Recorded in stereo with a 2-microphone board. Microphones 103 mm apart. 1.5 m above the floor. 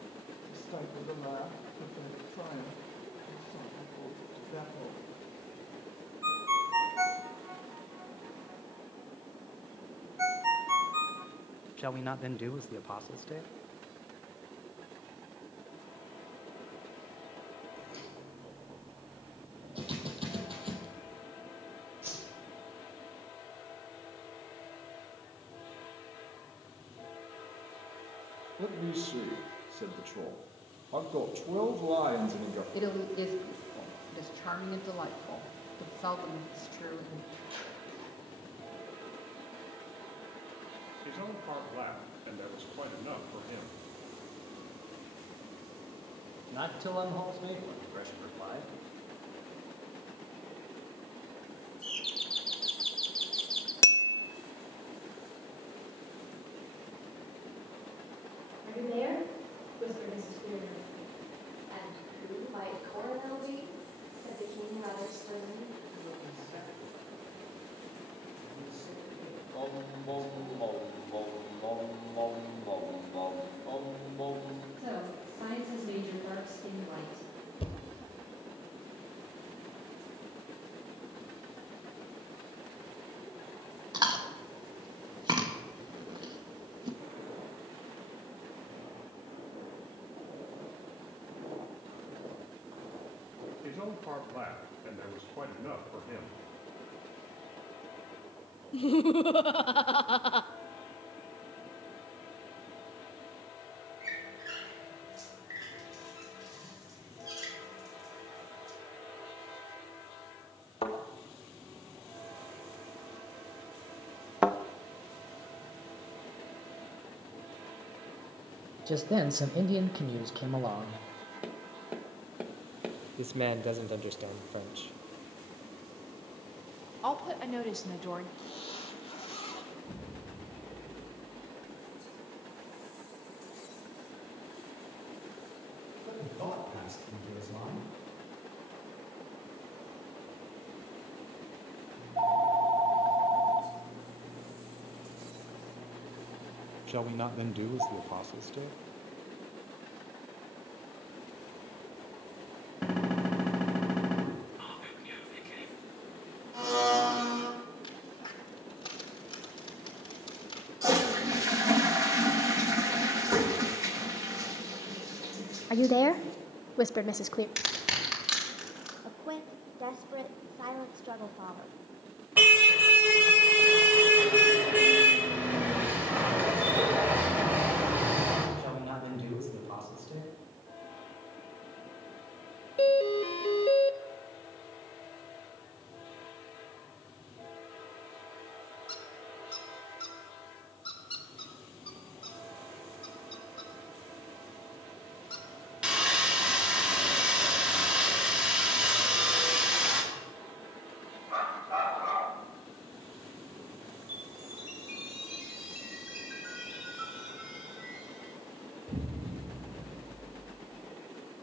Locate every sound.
0.5 s a woman speaking: 70° left (ahead or behind), 1.8 m
6.2 s a ringtone: 30° right (ahead or behind), 0.9 m
11.8 s a man speaking: 10° left (ahead or behind), 0.6 m
17.8 s footsteps: 70° right (ahead or behind), 5.5 m; by 21.2 s 60° right (ahead or behind), 2.5 m
22.0 s a whoosh: 25° right (ahead or behind), 5 m
28.6 s a man speaking: 85° right, 1.8 m
32.7 s a woman speaking: 45° left (ahead or behind), 2.0 m
37.3 s tape being pulled: 60° right (ahead or behind), 7.5 m
41.0 s a man speaking: 70° right (ahead or behind), 2 m
46.5 s a man speaking: 45° right (ahead or behind), 2.5 m
51.8 s a doorbell: 5° left (ahead or behind), 1.1 m
53.8 s a bell: 30° left (ahead or behind), 0.7 m
58.7 s a woman speaking: 30° right (ahead or behind), 6 m
61.7 s a woman speaking: 40° right (ahead or behind), 8 m
65.9 s a man speaking: 90° right, 8 m
69.5 s singing: 50° left (ahead or behind), 2.5 m
74.8 s a woman speaking: 65° right (ahead or behind), 4.5 m
77.6 s a thud: 60° left (ahead or behind), 3 m
83.9 s chewing: 45° right (ahead or behind), 1.9 m
87.0 s footsteps: 75° right (ahead or behind), 8 m; by 93.5 s 60° right (ahead or behind), 7.5 m
93.6 s a man speaking: 25° right (ahead or behind), 1.7 m
98.7 s laughter: 65° left (ahead or behind), 0.5 m
104.0 s a squeak: 35° right (ahead or behind), 5.5 m
110.8 s a thud: 70° left (ahead or behind), 2.5 m
114.4 s a thud: 10° right (ahead or behind), 0.8 m
118.9 s a man speaking: 40° right (ahead or behind), 1.1 m
121.4 s tapping: 15° right (ahead or behind), 1.4 m
123.2 s a man speaking: 75° right (ahead or behind), 0.6 m
127.0 s a woman speaking: centre (ahead or behind), 1.3 m
128.4 s a zipper: 70° left (ahead or behind), 1.9 m
129.8 s an explosion: 60° left (ahead or behind), 1.7 m
136.1 s a man speaking: 80° right, 9 m
142.0 s a phone ringing: 65° right (ahead or behind), 1.0 m
146.9 s a man speaking: 85° right, 0.5 m
152.8 s a gunshot: 5° right (ahead or behind), 3.5 m
154.6 s whispering: 5° left (ahead or behind), 4 m
156.5 s a blender: 35° right (ahead or behind), 4.5 m
157.8 s a crack: 50° left (ahead or behind), 4 m
160.8 s a toilet flushing: 35° right (ahead or behind), 1.7 m
165.7 s a woman speaking: 35° left (ahead or behind), 0.5 m
167.6 s crushing: 5° right (ahead or behind), 3.5 m
169.0 s a woman speaking: 45° right (ahead or behind), 1.1 m
172.4 s a car horn: 20° right (ahead or behind), 3.5 m
178.6 s a man speaking: 80° right, 6 m
182.8 s a doorbell: 75° left (ahead or behind), 0.7 m
188.9 s a squeak: 65° left (ahead or behind), 2.5 m
195.8 s sawing: 10° right (ahead or behind), 2.5 m
201.3 s a dog barking: 30° right (ahead or behind), 6.5 m
204.1 s a chime: 15° right (ahead or behind), 6.5 m
208.9 s an explosion: 75° right (ahead or behind), 0.9 m